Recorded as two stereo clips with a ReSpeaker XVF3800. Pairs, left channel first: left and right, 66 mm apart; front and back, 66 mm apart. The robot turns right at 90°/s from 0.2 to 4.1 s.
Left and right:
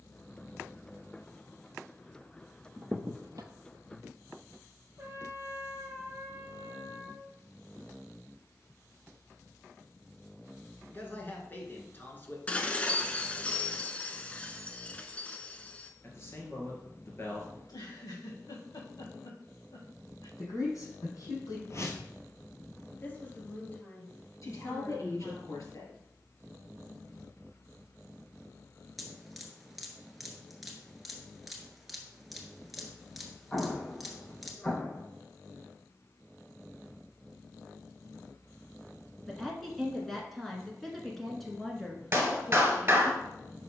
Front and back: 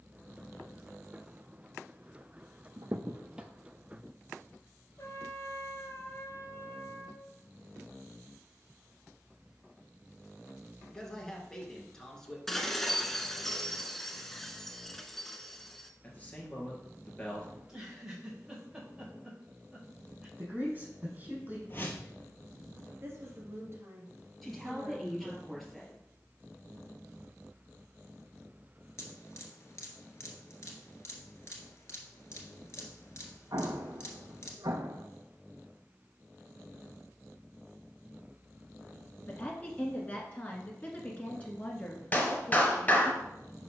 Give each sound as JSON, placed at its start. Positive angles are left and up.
{"t": 2.8, "sound": "a crack", "azimuth_deg": -165, "distance_m": 0.6}
{"t": 5.0, "sound": "a trumpet", "azimuth_deg": -50, "distance_m": 1.2}
{"t": 10.9, "sound": "a man speaking", "azimuth_deg": 65, "distance_m": 1.7}
{"t": 12.5, "sound": "dishes clattering", "azimuth_deg": 70, "distance_m": 0.7}
{"t": 16.0, "sound": "a man speaking", "azimuth_deg": 55, "distance_m": 2.0}
{"t": 17.6, "sound": "a giggle", "azimuth_deg": 95, "distance_m": 3.0}
{"t": 20.4, "sound": "a man speaking", "azimuth_deg": 115, "distance_m": 3.5}
{"t": 21.7, "sound": "a whoosh", "azimuth_deg": 50, "distance_m": 1.3}
{"t": 23.0, "sound": "a woman speaking", "azimuth_deg": 145, "distance_m": 2.0}
{"t": 24.4, "sound": "a woman speaking", "azimuth_deg": 85, "distance_m": 3.0}
{"t": 29.0, "sound": "dripping", "azimuth_deg": 0, "distance_m": 1.5}
{"t": 33.5, "sound": "an explosion", "azimuth_deg": 160, "distance_m": 1.3}
{"t": 39.3, "sound": "a woman speaking", "azimuth_deg": 10, "distance_m": 1.3}
{"t": 42.1, "sound": "a clap", "azimuth_deg": -50, "distance_m": 1.5}